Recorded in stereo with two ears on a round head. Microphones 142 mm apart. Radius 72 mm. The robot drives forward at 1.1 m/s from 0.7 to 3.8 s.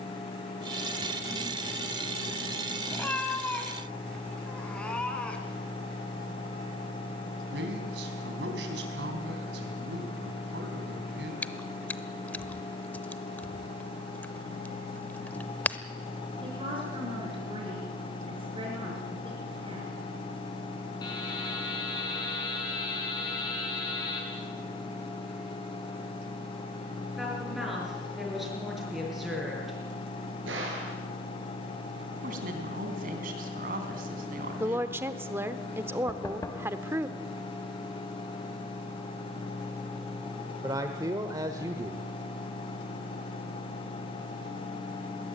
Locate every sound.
2.9 s a cat meowing: 10° left (ahead or behind), 1.4 m; by 5.6 s 5° left (ahead or behind), 2.5 m
7.5 s a man speaking: 75° right (ahead or behind), 3.5 m
11.4 s chewing: 10° left (ahead or behind), 0.8 m
16.4 s a woman speaking: 30° right (ahead or behind), 7 m
21.0 s a buzzer: 25° left (ahead or behind), 5.5 m
27.2 s a woman speaking: centre (ahead or behind), 6.5 m
30.5 s a gunshot: 80° right, 6 m
32.2 s a woman speaking: 50° right (ahead or behind), 3.5 m
34.6 s a woman speaking: 15° right (ahead or behind), 0.9 m
36.1 s knocking: 20° left (ahead or behind), 2.0 m
40.6 s a man speaking: 20° right (ahead or behind), 1.1 m